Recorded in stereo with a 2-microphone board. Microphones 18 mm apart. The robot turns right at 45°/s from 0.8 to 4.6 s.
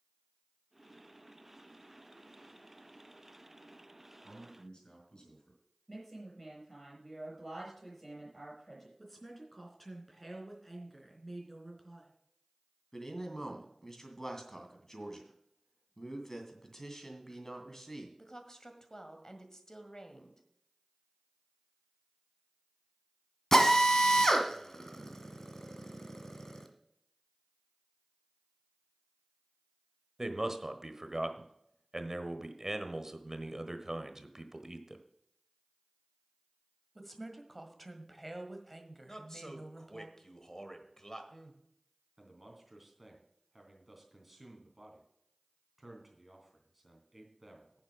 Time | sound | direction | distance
4.2 | a man speaking | 50° left (ahead or behind) | 4.5 m
5.9 | a woman speaking | 10° left (ahead or behind) | 6 m
9.0 | a woman speaking | 5° left (ahead or behind) | 3.5 m
12.9 | a man speaking | 30° left (ahead or behind) | 2.5 m
18.2 | a woman speaking | 40° left (ahead or behind) | 1.7 m
23.5 | a drill | 30° left (ahead or behind) | 1.5 m
30.2 | a man speaking | 35° right (ahead or behind) | 1.1 m
37.0 | a woman speaking | centre (ahead or behind) | 1.6 m
39.1 | a man speaking | 30° left (ahead or behind) | 1.6 m
42.2 | a man speaking | 5° right (ahead or behind) | 3 m